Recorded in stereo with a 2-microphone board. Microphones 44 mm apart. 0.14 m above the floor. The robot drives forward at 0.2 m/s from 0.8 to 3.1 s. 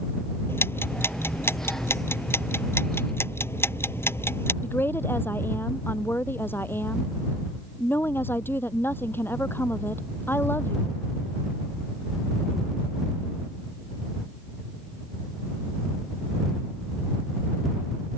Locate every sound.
0.5 s ticking: 65° left (ahead or behind); by 4.5 s 70° left (ahead or behind)
4.6 s a woman speaking: 55° left (ahead or behind)